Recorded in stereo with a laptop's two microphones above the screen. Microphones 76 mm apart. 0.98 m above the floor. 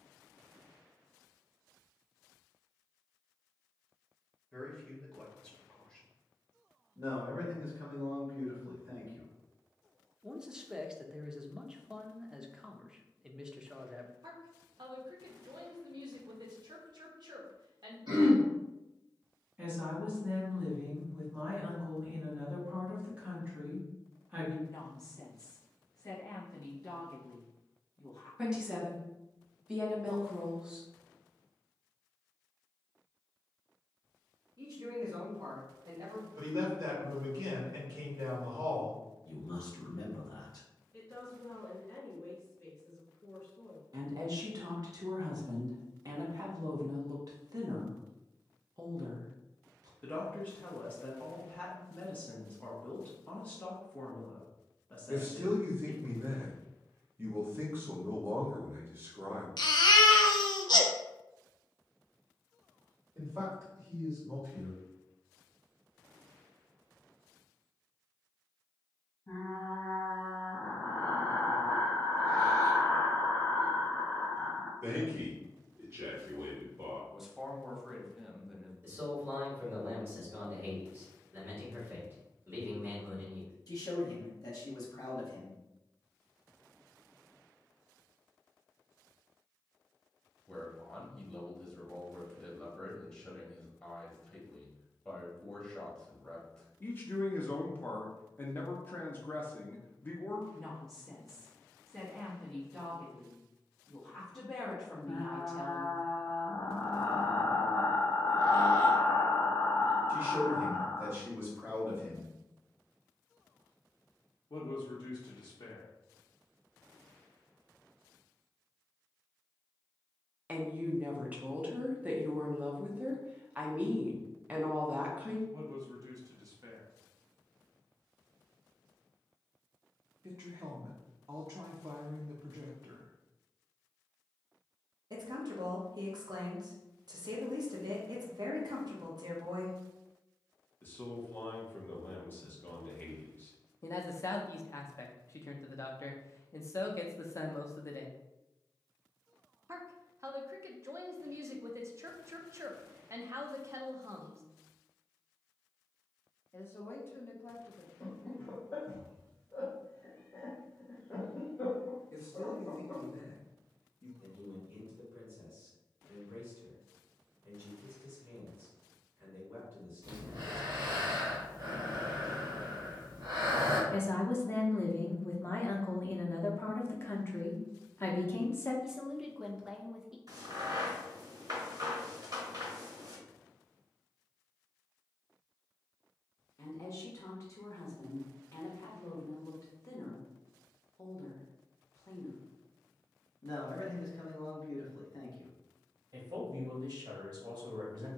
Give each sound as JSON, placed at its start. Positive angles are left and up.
{"t": 4.5, "sound": "a man speaking", "side_deg": 10, "distance_m": 1.1}
{"t": 7.0, "sound": "a man speaking", "side_deg": -45, "distance_m": 1.6}
{"t": 10.2, "sound": "a man speaking", "side_deg": -10, "distance_m": 0.5}
{"t": 14.2, "sound": "a woman speaking", "side_deg": -65, "distance_m": 1.0}
{"t": 18.1, "sound": "throat clearing", "side_deg": -85, "distance_m": 1.4}
{"t": 19.6, "sound": "a woman speaking", "side_deg": -20, "distance_m": 1.7}
{"t": 24.6, "sound": "a woman speaking", "side_deg": 50, "distance_m": 1.2}
{"t": 28.4, "sound": "a woman speaking", "side_deg": -10, "distance_m": 0.9}
{"t": 34.6, "sound": "a man speaking", "side_deg": -55, "distance_m": 1.5}
{"t": 36.4, "sound": "a man speaking", "side_deg": -50, "distance_m": 1.5}
{"t": 39.2, "sound": "a man speaking", "side_deg": 55, "distance_m": 1.1}
{"t": 40.9, "sound": "a woman speaking", "side_deg": 35, "distance_m": 1.7}
{"t": 43.9, "sound": "a woman speaking", "side_deg": -50, "distance_m": 0.8}
{"t": 50.0, "sound": "a woman speaking", "side_deg": 20, "distance_m": 0.7}
{"t": 55.1, "sound": "a man speaking", "side_deg": -30, "distance_m": 0.9}
{"t": 59.6, "sound": "a baby crying", "side_deg": 60, "distance_m": 0.5}
{"t": 63.1, "sound": "a man speaking", "side_deg": -30, "distance_m": 1.7}
{"t": 69.3, "sound": "frying", "side_deg": 30, "distance_m": 1.8}
{"t": 74.8, "sound": "a man speaking", "side_deg": -35, "distance_m": 1.8}
{"t": 77.1, "sound": "a man speaking", "side_deg": -5, "distance_m": 0.9}
{"t": 78.8, "sound": "a man speaking", "side_deg": -30, "distance_m": 1.7}
{"t": 83.7, "sound": "a man speaking", "side_deg": 50, "distance_m": 1.1}
{"t": 90.5, "sound": "a man speaking", "side_deg": 15, "distance_m": 1.1}
{"t": 96.8, "sound": "a man speaking", "side_deg": 25, "distance_m": 0.6}
{"t": 100.5, "sound": "a woman speaking", "side_deg": 5, "distance_m": 1.0}
{"t": 105.1, "sound": "frying", "side_deg": 40, "distance_m": 0.8}
{"t": 110.1, "sound": "a man speaking", "side_deg": -30, "distance_m": 1.5}
{"t": 114.5, "sound": "a man speaking", "side_deg": 55, "distance_m": 0.7}
{"t": 120.5, "sound": "a woman speaking", "side_deg": -20, "distance_m": 0.7}
{"t": 125.5, "sound": "a man speaking", "side_deg": -45, "distance_m": 1.0}
{"t": 130.2, "sound": "a woman speaking", "side_deg": -45, "distance_m": 0.6}
{"t": 135.1, "sound": "a woman speaking", "side_deg": -60, "distance_m": 0.9}
{"t": 140.8, "sound": "a man speaking", "side_deg": 25, "distance_m": 0.7}
{"t": 143.8, "sound": "a man speaking", "side_deg": 40, "distance_m": 0.6}
{"t": 149.7, "sound": "a woman speaking", "side_deg": -35, "distance_m": 0.5}
{"t": 156.5, "sound": "a woman speaking", "side_deg": 30, "distance_m": 0.5}
{"t": 158.0, "sound": "laughter", "side_deg": 25, "distance_m": 0.6}
{"t": 162.1, "sound": "a man speaking", "side_deg": 35, "distance_m": 1.3}
{"t": 164.2, "sound": "a man speaking", "side_deg": -30, "distance_m": 1.9}
{"t": 170.0, "sound": "breathing", "side_deg": -65, "distance_m": 1.1}
{"t": 173.9, "sound": "a woman speaking", "side_deg": 30, "distance_m": 0.7}
{"t": 178.8, "sound": "a woman speaking", "side_deg": -5, "distance_m": 0.5}
{"t": 180.3, "sound": "a crack", "side_deg": -55, "distance_m": 1.0}
{"t": 186.6, "sound": "a woman speaking", "side_deg": 45, "distance_m": 0.9}
{"t": 193.4, "sound": "a man speaking", "side_deg": 55, "distance_m": 1.1}
{"t": 196.1, "sound": "a man speaking", "side_deg": -60, "distance_m": 1.6}